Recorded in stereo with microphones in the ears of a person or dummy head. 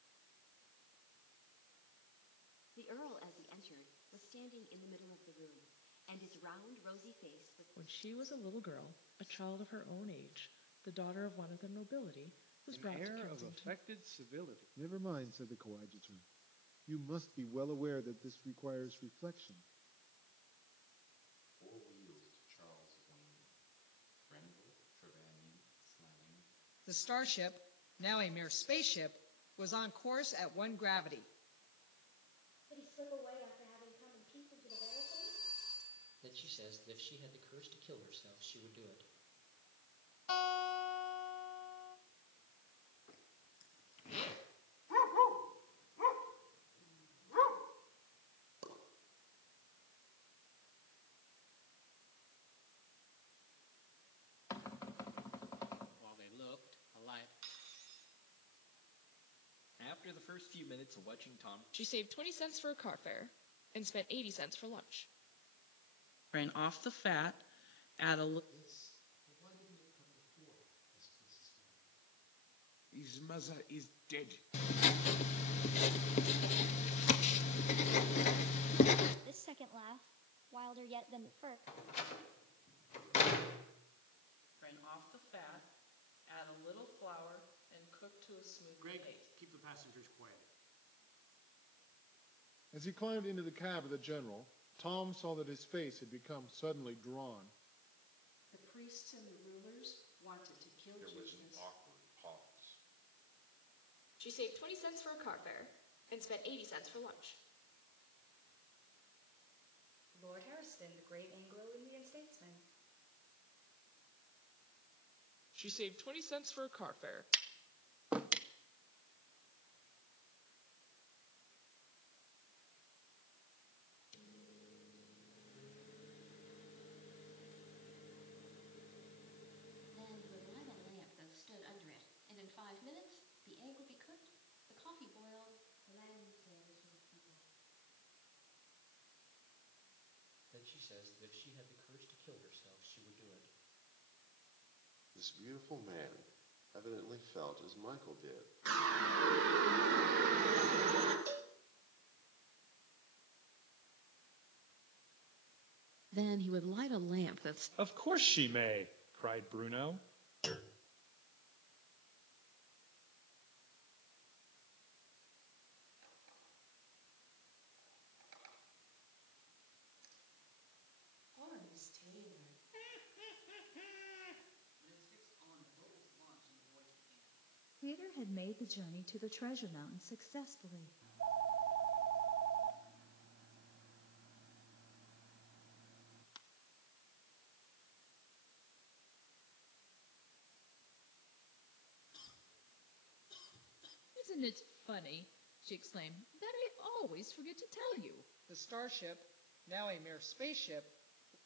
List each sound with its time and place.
2.8 s a woman speaking: 80° left, 2 m
7.8 s a woman speaking: 55° left (ahead or behind), 1.1 m
12.7 s a man speaking: 35° right (ahead or behind), 0.8 m
14.8 s a man speaking: 10° right (ahead or behind), 0.5 m
21.6 s a man speaking: 40° left (ahead or behind), 7.5 m
26.9 s a woman speaking: 60° left (ahead or behind), 1.0 m
32.7 s a woman speaking: 30° left (ahead or behind), 5 m
34.7 s a phone ringing: 25° left (ahead or behind), 6 m
36.2 s a man speaking: 35° right (ahead or behind), 5 m
40.3 s a guitar: 70° left (ahead or behind), 2 m
43.1 s a zipper: 35° left (ahead or behind), 2.5 m
44.9 s a dog barking: 70° left (ahead or behind), 2.5 m
48.6 s a pop: 70° right (ahead or behind), 6 m
54.5 s knocking: 15° left (ahead or behind), 1.5 m
56.0 s a man speaking: 55° left (ahead or behind), 1.8 m
57.4 s cutlery clinking: 75° right (ahead or behind), 9 m
59.8 s a man speaking: 60° left (ahead or behind), 1.3 m
61.7 s a woman speaking: 35° left (ahead or behind), 0.6 m
66.3 s a woman speaking: 55° left (ahead or behind), 0.7 m
68.5 s a man speaking: 15° left (ahead or behind), 9 m
72.9 s a man speaking: 55° left (ahead or behind), 0.9 m
74.5 s writing: 35° left (ahead or behind), 1.3 m
79.2 s a woman speaking: 20° right (ahead or behind), 0.8 m
81.7 s a door slam: 35° left (ahead or behind), 4 m
84.6 s a woman speaking: 70° left (ahead or behind), 5 m
88.8 s a man speaking: 85° right, 2.5 m
92.7 s a man speaking: 5° left (ahead or behind), 0.6 m
98.5 s a woman speaking: 55° left (ahead or behind), 6 m
101.0 s a man speaking: 15° right (ahead or behind), 4 m
104.2 s a woman speaking: 65° left (ahead or behind), 3 m
110.1 s a woman speaking: 20° right (ahead or behind), 5.5 m
115.6 s a woman speaking: 5° right (ahead or behind), 1.0 m
117.3 s tapping: 5° right (ahead or behind), 0.8 m
124.1 s a microwave: 40° left (ahead or behind), 1.4 m
129.9 s a woman speaking: centre (ahead or behind), 7 m
135.9 s a woman speaking: 45° left (ahead or behind), 8 m
140.5 s a man speaking: 20° right (ahead or behind), 5 m
145.2 s a man speaking: 25° right (ahead or behind), 2.5 m
148.7 s a siren: 85° right, 4 m; by 151.2 s 35° right (ahead or behind), 3.5 m
151.3 s a cowbell: 15° right (ahead or behind), 1.6 m
156.1 s a woman speaking: 50° right (ahead or behind), 0.6 m
157.8 s a man speaking: 20° right (ahead or behind), 0.6 m
160.4 s a clunk: centre (ahead or behind), 0.5 m
166.0 s a running tap: 80° right, 5.5 m
171.3 s a woman speaking: 65° right (ahead or behind), 6.5 m
172.7 s laughter: 40° left (ahead or behind), 2.5 m
174.8 s a man speaking: 55° right (ahead or behind), 8.5 m
177.8 s a woman speaking: 15° left (ahead or behind), 1.3 m
181.0 s a phone ringing: 60° right (ahead or behind), 1.4 m
186.3 s crushing: 20° left (ahead or behind), 1.2 m
192.1 s a cough: 20° left (ahead or behind), 3.5 m
194.2 s a woman speaking: 50° left (ahead or behind), 0.6 m
198.5 s a woman speaking: 20° right (ahead or behind), 1.5 m